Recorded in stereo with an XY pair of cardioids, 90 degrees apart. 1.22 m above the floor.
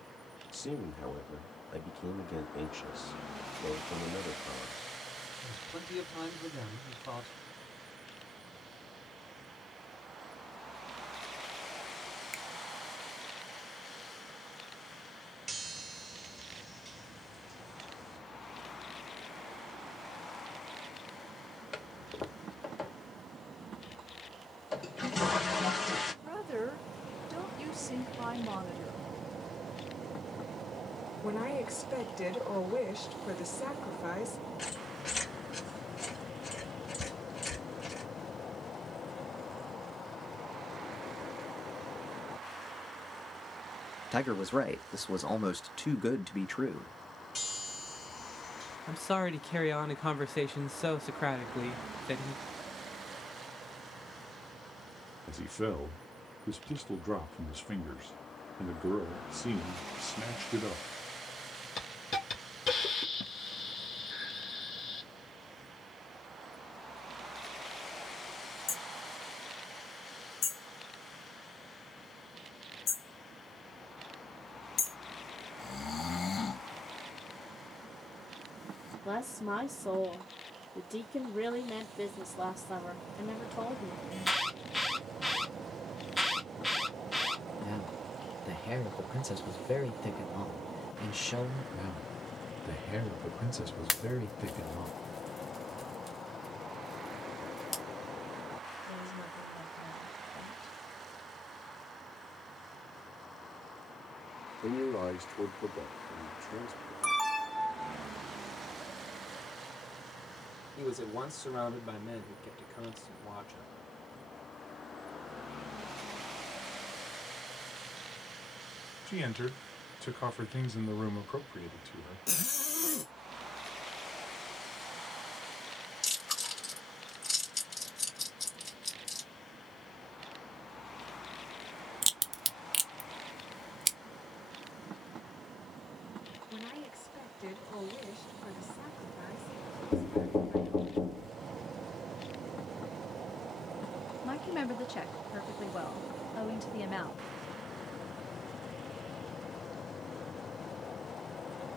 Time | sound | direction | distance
0.5 | a man speaking | 45° left | 1.2 m
5.4 | a man speaking | 35° left | 3 m
12.3 | a finger snap | straight ahead | 0.6 m
15.5 | a chime | 30° right | 0.9 m
21.7 | a toilet flushing | 35° left | 1.2 m
26.2 | a woman speaking | 20° right | 0.9 m
31.2 | a woman speaking | 30° left | 1.7 m
34.6 | a squeak | 40° left | 2.5 m
44.1 | a man speaking | 20° left | 0.8 m
47.4 | a chime | 35° left | 2.5 m
48.9 | a man speaking | 25° left | 0.7 m
55.3 | a man speaking | 5° left | 0.9 m
61.8 | a hiss | 70° left | 1.8 m
68.7 | hammering | 70° left | 1.2 m
75.6 | snoring | 50° left | 0.6 m
79.0 | a woman speaking | 15° left | 1.1 m
84.1 | an alarm | 15° left | 1.0 m
87.6 | a man speaking | 40° left | 2 m
91.7 | a man speaking | 25° left | 2 m
93.9 | a pop | 30° left | 1.2 m
98.9 | a woman speaking | 55° left | 2.5 m
104.6 | a man speaking | 65° left | 2.5 m
107.0 | an alarm | 15° left | 1.2 m
110.8 | a man speaking | 50° left | 2.5 m
119.1 | a man speaking | 50° left | 2 m
122.3 | a zipper | 60° left | 1.2 m
126.0 | chewing | 35° left | 2.5 m
132.0 | a crack | 25° right | 0.6 m
136.5 | a woman speaking | 35° left | 3 m
139.9 | knocking | 60° left | 1.5 m
144.2 | a woman speaking | 40° left | 1.1 m